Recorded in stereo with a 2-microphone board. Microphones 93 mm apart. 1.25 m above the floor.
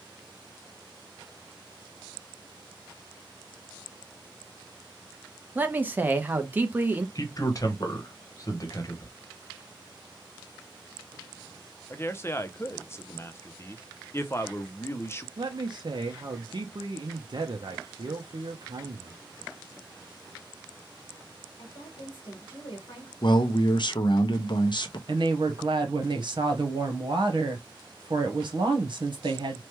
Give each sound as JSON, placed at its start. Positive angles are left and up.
{"t": 5.5, "sound": "a man speaking", "side_deg": -20, "distance_m": 0.6}
{"t": 7.2, "sound": "a man speaking", "side_deg": 40, "distance_m": 0.9}
{"t": 11.9, "sound": "a man speaking", "side_deg": 30, "distance_m": 0.5}
{"t": 15.4, "sound": "a man speaking", "side_deg": -55, "distance_m": 0.6}
{"t": 21.6, "sound": "a woman speaking", "side_deg": 85, "distance_m": 1.2}
{"t": 23.2, "sound": "a man speaking", "side_deg": 60, "distance_m": 0.6}
{"t": 25.1, "sound": "a woman speaking", "side_deg": -60, "distance_m": 1.0}